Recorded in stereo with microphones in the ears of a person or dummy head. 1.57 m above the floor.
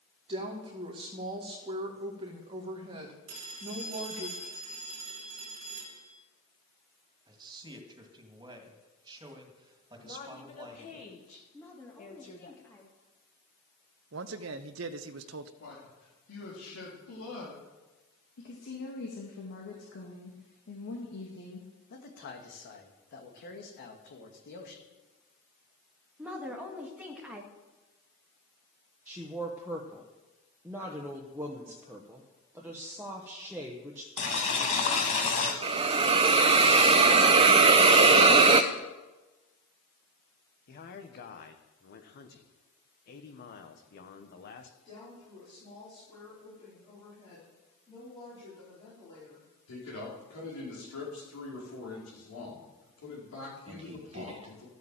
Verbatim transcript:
down through a small square opening overhead, no larger. I see it drifting away, showing like a spot of light. Page. Mother, answered think I... Once again, he did as he was told to. Why, you have shed blood. He could see no reason for Margaret's going, and one evening... Let the tide decide. That will carry us out towards the ocean. Mother, only think I... She wore purple. Not an old woman's purple, but a soft shade which... He hired a guide and went hunting, eighty miles beyond the last... Down through a small square opening overhead, no larger than a ventilator. Take it out, cut it into strips three or four inches long, put it back into the pot.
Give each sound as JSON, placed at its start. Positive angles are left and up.
{"t": 0.3, "sound": "a woman speaking", "side_deg": -30, "distance_m": 2.5}
{"t": 3.3, "sound": "a phone ringing", "side_deg": -50, "distance_m": 3.5}
{"t": 7.3, "sound": "a man speaking", "side_deg": -25, "distance_m": 2.0}
{"t": 10.0, "sound": "a woman speaking", "side_deg": 40, "distance_m": 2.0}
{"t": 11.5, "sound": "a woman speaking", "side_deg": 10, "distance_m": 2.5}
{"t": 14.1, "sound": "a man speaking", "side_deg": -65, "distance_m": 0.7}
{"t": 15.6, "sound": "a man speaking", "side_deg": 80, "distance_m": 3.0}
{"t": 18.4, "sound": "a woman speaking", "side_deg": 60, "distance_m": 1.9}
{"t": 21.9, "sound": "a man speaking", "side_deg": 50, "distance_m": 2.0}
{"t": 26.2, "sound": "a woman speaking", "side_deg": -10, "distance_m": 1.8}
{"t": 29.1, "sound": "a woman speaking", "side_deg": -15, "distance_m": 1.1}
{"t": 34.2, "sound": "boiling", "side_deg": 30, "distance_m": 1.5}
{"t": 35.6, "sound": "a hiss", "side_deg": -30, "distance_m": 0.7}
{"t": 40.7, "sound": "a man speaking", "side_deg": 50, "distance_m": 1.3}
{"t": 44.9, "sound": "a woman speaking", "side_deg": 30, "distance_m": 4.5}
{"t": 49.7, "sound": "a man speaking", "side_deg": 80, "distance_m": 5.0}
{"t": 53.7, "sound": "a man speaking", "side_deg": -35, "distance_m": 1.7}